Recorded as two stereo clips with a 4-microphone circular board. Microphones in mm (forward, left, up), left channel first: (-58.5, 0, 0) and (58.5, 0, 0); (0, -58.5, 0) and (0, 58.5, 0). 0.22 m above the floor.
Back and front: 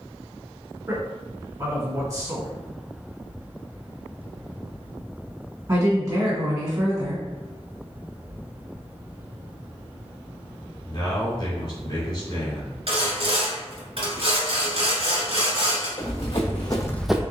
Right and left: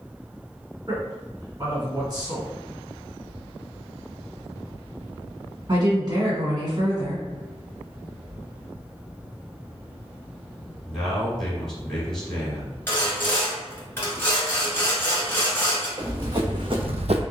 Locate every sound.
0.9 s a man speaking: 50° left, 1.7 m
5.7 s a woman speaking: 50° left, 1.8 m
10.8 s a man speaking: 175° right, 1.5 m
12.9 s sawing: 20° right, 1.3 m
16.0 s running footsteps: 145° left, 1.5 m; by 17.2 s 70° left, 0.5 m